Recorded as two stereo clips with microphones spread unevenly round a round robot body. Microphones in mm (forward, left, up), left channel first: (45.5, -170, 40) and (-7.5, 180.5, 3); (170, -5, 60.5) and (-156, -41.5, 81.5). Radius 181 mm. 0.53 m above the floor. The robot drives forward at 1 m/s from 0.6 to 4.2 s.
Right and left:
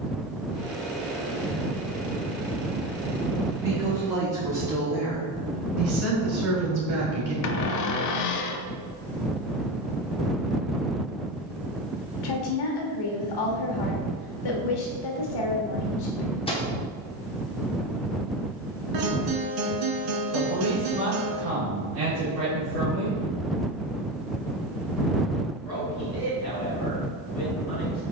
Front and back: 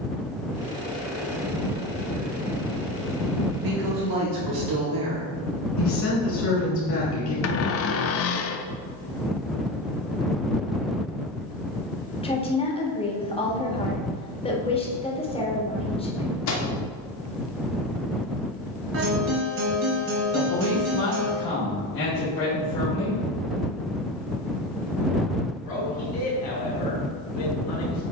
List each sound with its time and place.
3.6 s a woman speaking: 175° left, 2.5 m
5.8 s a woman speaking: 55° left, 3 m
7.4 s a cupboard door: 40° right, 0.6 m
12.2 s a woman speaking: 65° right, 1.6 m
16.5 s a microwave: 5° right, 1.4 m
18.9 s a guitar: 135° left, 1.9 m
20.3 s a man speaking: 55° left, 2.5 m
25.6 s a man speaking: 15° right, 3 m